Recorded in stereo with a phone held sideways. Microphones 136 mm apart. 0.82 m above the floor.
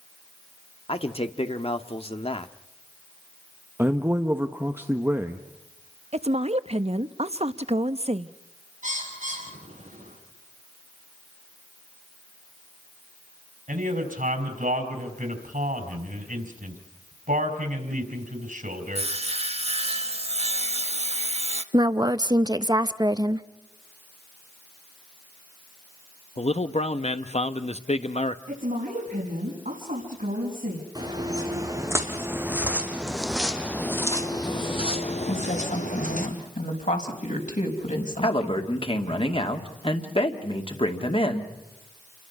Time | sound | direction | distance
0.9 | a man speaking | 45° left (ahead or behind) | 1.4 m
3.8 | a man speaking | 15° right (ahead or behind) | 1.1 m
6.1 | a woman speaking | 50° right (ahead or behind) | 0.8 m
8.8 | a bird | 65° right (ahead or behind) | 8 m
13.7 | a man speaking | 80° right | 5 m
18.9 | sawing | 50° right (ahead or behind) | 1.0 m
21.7 | a woman speaking | 30° right (ahead or behind) | 0.8 m
26.4 | a man speaking | 55° left (ahead or behind) | 1.0 m
28.5 | a woman speaking | 80° right | 5.5 m
30.9 | footsteps | 30° right (ahead or behind) | 4.5 m
35.3 | a woman speaking | 75° left (ahead or behind) | 5 m
38.2 | a man speaking | 40° left (ahead or behind) | 2 m